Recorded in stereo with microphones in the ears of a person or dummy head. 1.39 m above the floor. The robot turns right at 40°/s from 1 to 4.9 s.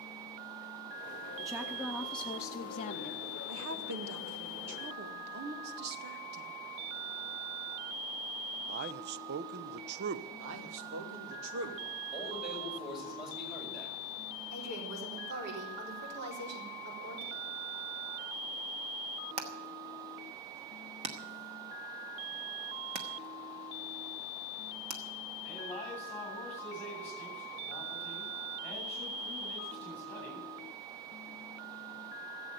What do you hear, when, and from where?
1.4 s a woman speaking: straight ahead, 0.7 m; by 3.3 s 75° left, 0.7 m
3.5 s a woman speaking: 110° right, 1.7 m; by 6.5 s 55° right, 1.7 m
8.7 s a man speaking: 55° right (ahead or behind), 0.8 m
10.4 s a man speaking: 70° right (ahead or behind), 2.5 m
12.1 s a man speaking: 5° left (ahead or behind), 5 m
14.5 s a woman speaking: 55° right (ahead or behind), 4 m
19.4 s hammering: 30° right (ahead or behind), 1.0 m
25.4 s a man speaking: 15° left (ahead or behind), 9.5 m